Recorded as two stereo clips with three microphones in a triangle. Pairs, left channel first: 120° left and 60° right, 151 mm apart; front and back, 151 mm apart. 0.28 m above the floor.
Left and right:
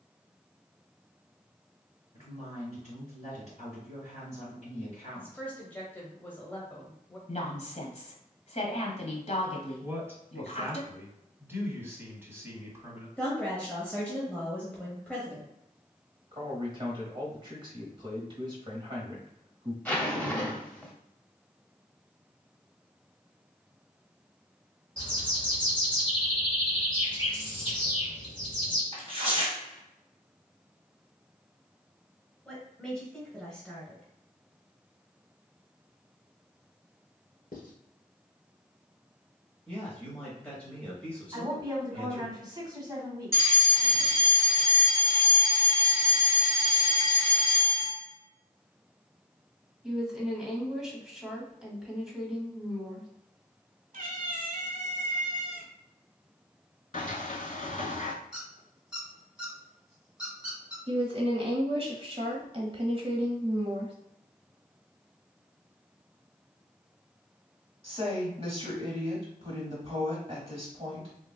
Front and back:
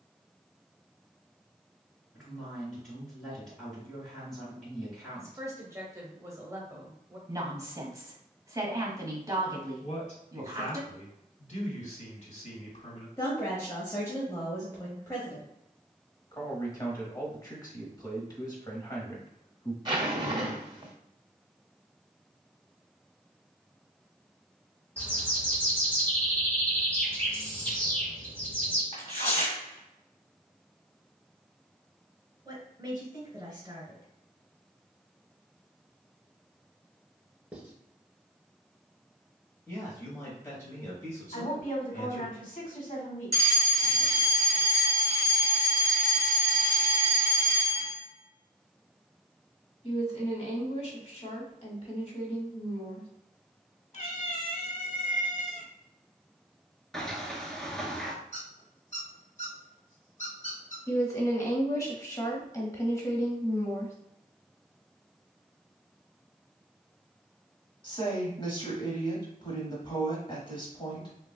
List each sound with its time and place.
2.1 s a woman speaking: 90° left, 1.9 m
5.1 s a woman speaking: 175° left, 1.0 m
7.3 s a woman speaking: 120° left, 1.2 m
9.8 s a man speaking: 15° left, 1.6 m
13.2 s a woman speaking: 45° left, 1.0 m
16.3 s a man speaking: 40° right, 1.3 m
19.9 s a zipper: 170° right, 0.9 m
25.0 s a bird: 75° left, 1.3 m
28.9 s tearing paper: 25° right, 1.5 m
32.5 s a woman speaking: 155° right, 1.4 m
37.5 s writing: 100° left, 1.1 m
39.7 s a man speaking: 50° left, 1.3 m
41.3 s a woman speaking: straight ahead, 1.5 m
43.3 s a fire alarm: 20° right, 2.0 m
49.8 s a woman speaking: 25° left, 1.5 m
53.9 s a cat meowing: 35° right, 0.9 m
56.9 s a sliding door: 85° left, 0.6 m
58.3 s a squeak: 25° left, 1.6 m
60.9 s a woman speaking: 55° right, 1.1 m
67.8 s a woman speaking: 40° right, 1.4 m